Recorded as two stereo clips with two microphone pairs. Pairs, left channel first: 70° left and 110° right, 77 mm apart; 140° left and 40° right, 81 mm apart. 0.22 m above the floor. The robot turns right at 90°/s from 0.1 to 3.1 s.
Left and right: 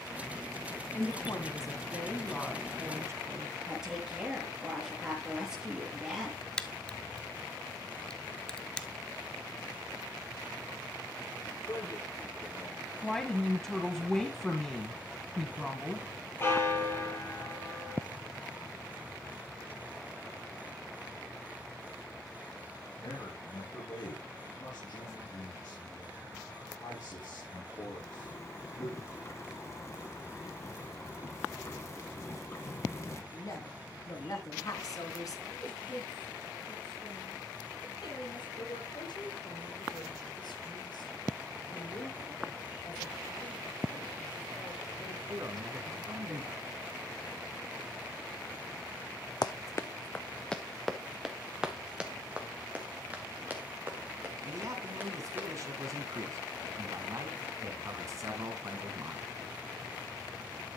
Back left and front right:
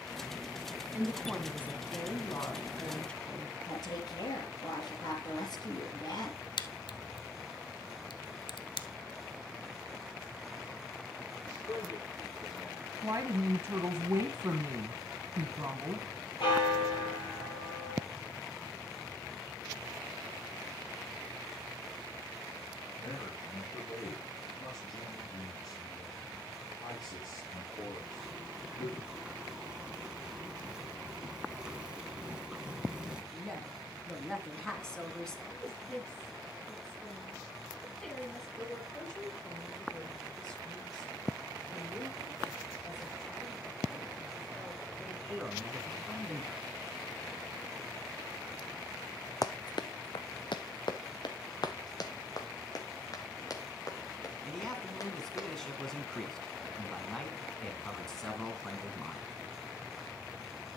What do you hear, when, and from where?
0.9 s a woman speaking: 15° left, 1.8 m; by 3.5 s 150° right, 1.8 m
3.7 s a woman speaking: 165° left, 4.5 m
6.6 s a crack: 145° left, 0.8 m
11.7 s a man speaking: 105° left, 6.5 m
13.0 s a woman speaking: 15° right, 1.2 m
16.4 s a bell: 125° left, 5.5 m
23.0 s a man speaking: 105° left, 5 m
28.0 s a zipper: 35° left, 1.2 m
33.3 s a woman speaking: 55° left, 2.5 m
35.5 s a woman speaking: 60° left, 4.5 m
38.6 s a woman speaking: 65° left, 4 m
45.3 s a man speaking: 130° right, 2 m
49.4 s running footsteps: 100° left, 0.7 m; by 55.4 s 175° right, 3.5 m
54.4 s a man speaking: 140° right, 2.5 m